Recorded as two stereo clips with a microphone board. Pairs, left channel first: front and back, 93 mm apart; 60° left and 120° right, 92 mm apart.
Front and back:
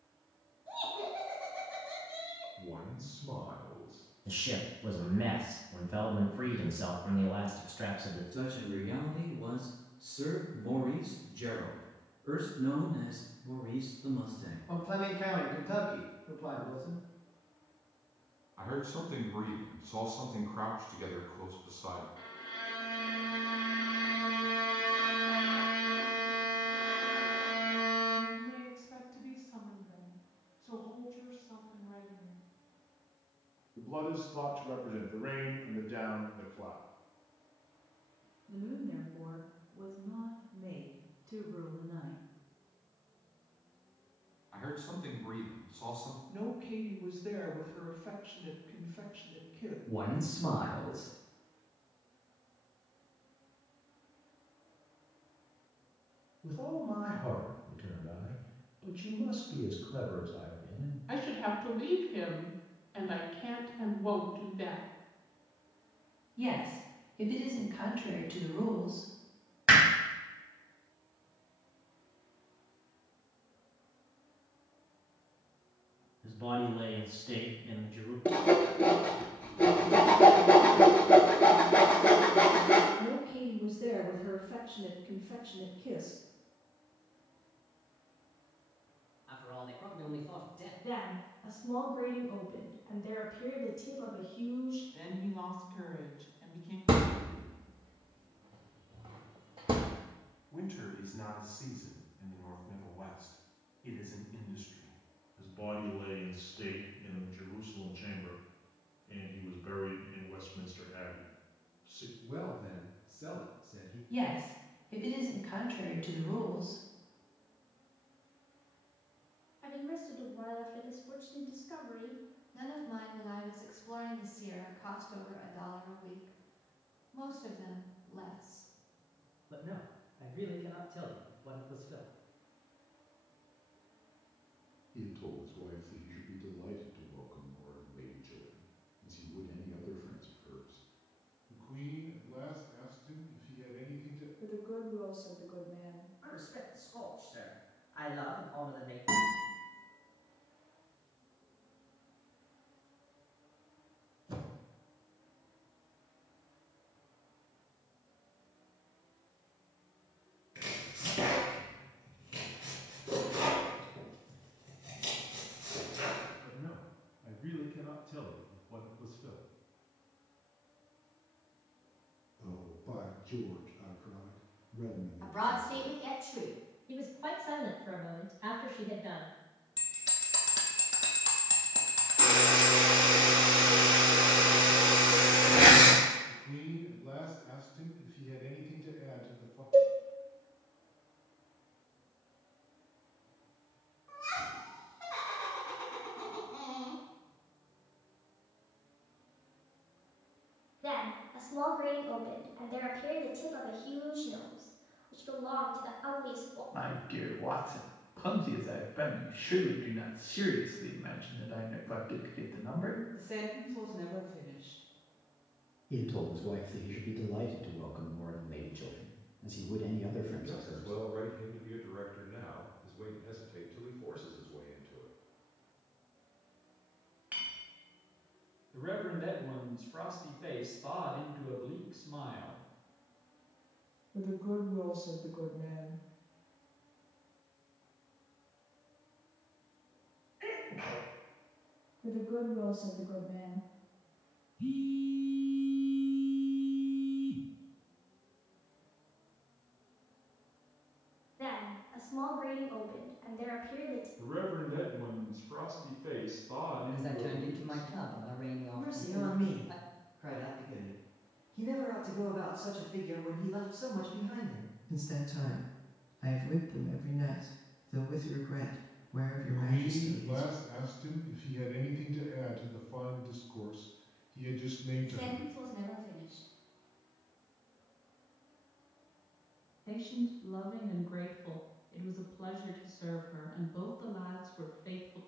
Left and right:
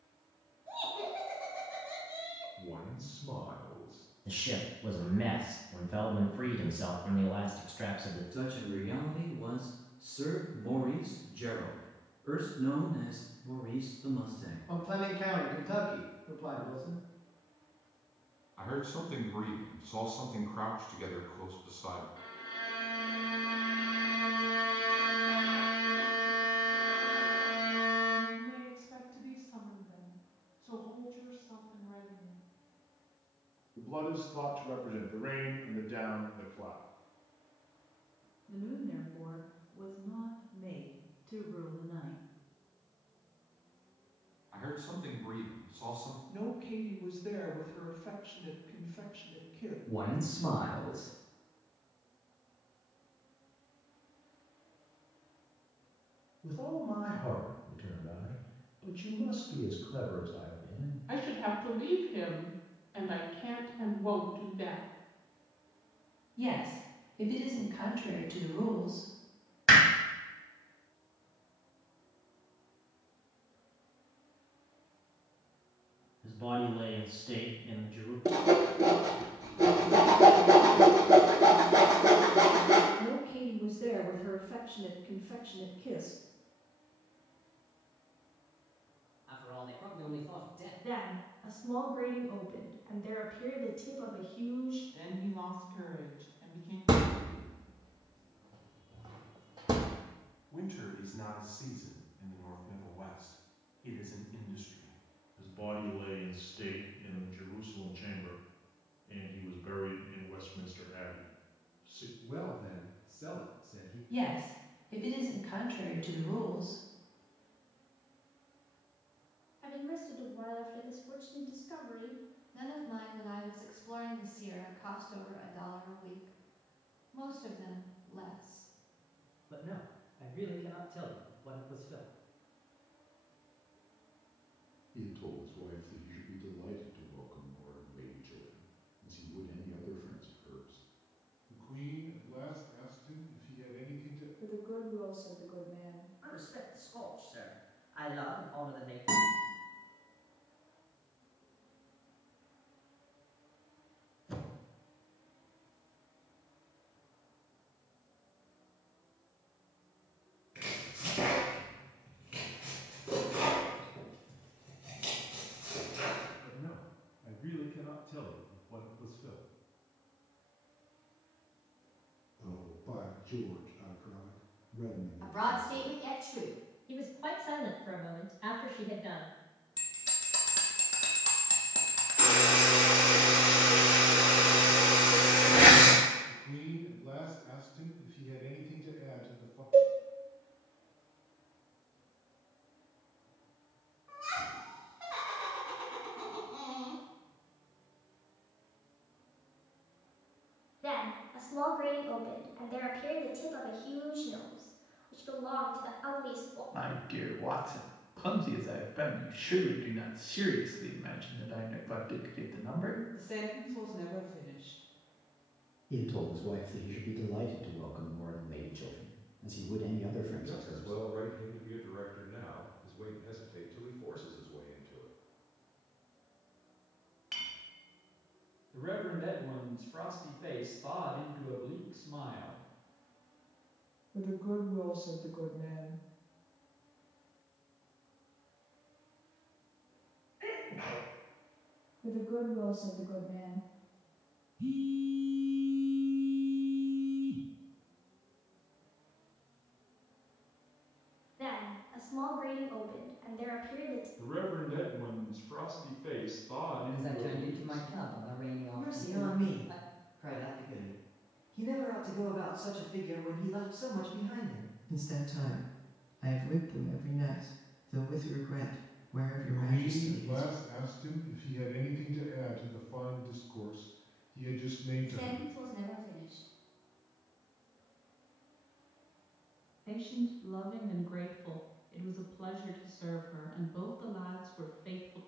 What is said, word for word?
One smiles. The ship was a mess when Feldman freed himself from the elastic straps of the... Such in reality was Sir Maurice Gerald, erst known as Maurice the Mustang. From Fleming County, Kentucky, replied Wilson. I heard something breathing, saw something crouched together close beside me. You may expect to be summoned then, so hold yourself in readiness. The blood is thought to represent the rain, and the down the cloud. The moon, therefore, was not made to rule the night. I heard something breathing, saw some... No Katie was there with her affectionate, confectionate kiss. One smiles. With all my heart, returned I, but you must be as clever as I've been, and... I should have to leave him, and I can't and won't do that. Yes, if it isn't contrary to the rules. His body lay in state in the Jerusalem. No Katie was there with her affectionate, confectionate kiss. After all, they probably only thought of death. Then, a small grating opened, and there appeared the tip of a huge... Then he lost courage and became... Winter is not a season in the North Middle West. It is an industry. His body lay in state in the Jerusalem chamber, and he was buried in Westminster Abbey. See. Well, then, sell it, said he. Yes, if it isn't contrary to the rules. Having rested a while after this fortunate discovery, none of mine when I was exploring the Sierra cost over a dollar a week. Most of them less. But no, I really cannot tell you what it was filled. He had told his wife that he should be delighted to welcome Nora and Lady Jordan, as he would any other friends of hers. The Queen at last asked him if he had anything to... For the good will, said the good man. I respect the Scotch, sir. I love and honor the nation. But no, I really cannot tell you with what it was filled. Oh, by George, I cried, reddening. A broad statement, yet true. He was quite silent for a moment after she had done. The Queen at last asked him if he had anything to add to the... Then, a small grating opened, and there appeared the tip of a huge nose, which belonged to the ugliest... My dear Watson, clumsy as I have been, you surely do not seriously imagine that I neglected to give the number? The sentence was never finished. He had told his wife that he should be delighted to welcome Nora and Lady Jordan, as he would any other friends of hers. Just as well write him to be a director now, as wait and hesitate till he forces his way into it. The Reverend Edwin's frosty face thawed into a bleak smile. For the good will, said the good man. For the good will, said the good man. Then, a small grating opened, and there appeared the... The Reverend Edwin's frosty face thawed into a... Because I turned into my tub on a rainy afternoon. Mercy on me, I... cried out the goody. He never ought to go about such a figure when he left so much behind him. Since that time, I have read them every night, though with regret, wherever your Majesty... The Queen at last asked him if he had anything to add to the fine discourse he had just made to her. The sentence was never finished. Patient, loving, and grateful, it was a pleasure to serve her, and both the lads were faithful.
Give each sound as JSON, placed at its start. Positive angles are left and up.
{"t": 0.7, "sound": "laughter", "azimuth_deg": -140, "distance_m": 1.2}
{"t": 2.6, "sound": "a man speaking", "azimuth_deg": 150, "distance_m": 1.8}
{"t": 4.2, "sound": "a man speaking", "azimuth_deg": 180, "distance_m": 1.4}
{"t": 8.3, "sound": "a man speaking", "azimuth_deg": 170, "distance_m": 2.0}
{"t": 14.7, "sound": "a man speaking", "azimuth_deg": -10, "distance_m": 1.6}
{"t": 18.6, "sound": "a man speaking", "azimuth_deg": 145, "distance_m": 2.0}
{"t": 22.2, "sound": "a violin", "azimuth_deg": 25, "distance_m": 1.1}
{"t": 28.3, "sound": "a woman speaking", "azimuth_deg": 15, "distance_m": 1.5}
{"t": 33.8, "sound": "a man speaking", "azimuth_deg": -155, "distance_m": 1.0}
{"t": 38.5, "sound": "a woman speaking", "azimuth_deg": 145, "distance_m": 2.0}
{"t": 44.5, "sound": "a man speaking", "azimuth_deg": -70, "distance_m": 1.2}
{"t": 46.3, "sound": "a woman speaking", "azimuth_deg": 135, "distance_m": 1.0}
{"t": 49.9, "sound": "a man speaking", "azimuth_deg": 20, "distance_m": 1.3}
{"t": 56.4, "sound": "a man speaking", "azimuth_deg": 120, "distance_m": 1.5}
{"t": 61.1, "sound": "a woman speaking", "azimuth_deg": -95, "distance_m": 1.2}
{"t": 66.4, "sound": "a woman speaking", "azimuth_deg": -125, "distance_m": 1.1}
{"t": 69.7, "sound": "hammering", "azimuth_deg": 140, "distance_m": 1.1}
{"t": 76.2, "sound": "a man speaking", "azimuth_deg": -170, "distance_m": 1.1}
{"t": 78.2, "sound": "sawing", "azimuth_deg": -70, "distance_m": 0.6}
{"t": 83.0, "sound": "a woman speaking", "azimuth_deg": 170, "distance_m": 1.8}
{"t": 89.3, "sound": "a man speaking", "azimuth_deg": -65, "distance_m": 1.4}
{"t": 90.8, "sound": "a woman speaking", "azimuth_deg": -20, "distance_m": 1.6}
{"t": 94.9, "sound": "a woman speaking", "azimuth_deg": -90, "distance_m": 1.0}
{"t": 96.9, "sound": "a thud", "azimuth_deg": -160, "distance_m": 0.7}
{"t": 100.5, "sound": "a man speaking", "azimuth_deg": 30, "distance_m": 1.1}
{"t": 105.4, "sound": "a man speaking", "azimuth_deg": 5, "distance_m": 1.1}
{"t": 112.2, "sound": "a man speaking", "azimuth_deg": -175, "distance_m": 1.8}
{"t": 114.1, "sound": "a woman speaking", "azimuth_deg": 25, "distance_m": 1.2}
{"t": 119.6, "sound": "a woman speaking", "azimuth_deg": 30, "distance_m": 1.2}
{"t": 122.5, "sound": "a woman speaking", "azimuth_deg": 0, "distance_m": 1.2}
{"t": 129.5, "sound": "a man speaking", "azimuth_deg": 170, "distance_m": 2.0}
{"t": 134.9, "sound": "a man speaking", "azimuth_deg": 15, "distance_m": 1.3}
{"t": 141.5, "sound": "a man speaking", "azimuth_deg": 145, "distance_m": 1.3}
{"t": 144.4, "sound": "a woman speaking", "azimuth_deg": -65, "distance_m": 1.5}
{"t": 146.2, "sound": "a man speaking", "azimuth_deg": -55, "distance_m": 1.9}
{"t": 149.1, "sound": "a guitar", "azimuth_deg": -150, "distance_m": 1.3}
{"t": 154.3, "sound": "a whoosh", "azimuth_deg": 145, "distance_m": 0.6}
{"t": 160.6, "sound": "chopping", "azimuth_deg": 170, "distance_m": 1.9}
{"t": 166.4, "sound": "a man speaking", "azimuth_deg": 110, "distance_m": 1.4}
{"t": 172.4, "sound": "a man speaking", "azimuth_deg": 20, "distance_m": 1.9}
{"t": 175.2, "sound": "a woman speaking", "azimuth_deg": 25, "distance_m": 1.8}
{"t": 176.9, "sound": "a woman speaking", "azimuth_deg": 160, "distance_m": 1.9}
{"t": 179.8, "sound": "a bell", "azimuth_deg": -155, "distance_m": 0.7}
{"t": 182.2, "sound": "a buzzer", "azimuth_deg": 165, "distance_m": 1.9}
{"t": 186.3, "sound": "a man speaking", "azimuth_deg": -80, "distance_m": 1.5}
{"t": 189.7, "sound": "a cowbell", "azimuth_deg": 170, "distance_m": 1.5}
{"t": 194.1, "sound": "laughter", "azimuth_deg": -50, "distance_m": 1.8}
{"t": 200.8, "sound": "a woman speaking", "azimuth_deg": 155, "distance_m": 2.0}
{"t": 206.7, "sound": "a man speaking", "azimuth_deg": -40, "distance_m": 1.2}
{"t": 213.2, "sound": "a woman speaking", "azimuth_deg": 130, "distance_m": 1.6}
{"t": 215.9, "sound": "a man speaking", "azimuth_deg": 35, "distance_m": 1.3}
{"t": 220.4, "sound": "a man speaking", "azimuth_deg": -120, "distance_m": 1.7}
{"t": 227.3, "sound": "a clink", "azimuth_deg": 145, "distance_m": 0.8}
{"t": 228.7, "sound": "a man speaking", "azimuth_deg": -110, "distance_m": 1.4}
{"t": 234.1, "sound": "a woman speaking", "azimuth_deg": 175, "distance_m": 1.2}
{"t": 240.4, "sound": "a sneeze", "azimuth_deg": 90, "distance_m": 1.3}
{"t": 242.0, "sound": "a woman speaking", "azimuth_deg": 170, "distance_m": 1.6}
{"t": 244.6, "sound": "a phone buzzing", "azimuth_deg": -70, "distance_m": 0.6}
{"t": 251.4, "sound": "a woman speaking", "azimuth_deg": -50, "distance_m": 1.7}
{"t": 254.2, "sound": "a man speaking", "azimuth_deg": 145, "distance_m": 1.9}
{"t": 256.9, "sound": "a man speaking", "azimuth_deg": -85, "distance_m": 1.1}
{"t": 258.8, "sound": "a man speaking", "azimuth_deg": -165, "distance_m": 1.7}
{"t": 264.9, "sound": "a man speaking", "azimuth_deg": -20, "distance_m": 1.8}
{"t": 269.5, "sound": "a man speaking", "azimuth_deg": 110, "distance_m": 1.5}
{"t": 275.0, "sound": "a woman speaking", "azimuth_deg": -165, "distance_m": 1.8}
{"t": 279.9, "sound": "a woman speaking", "azimuth_deg": -20, "distance_m": 1.4}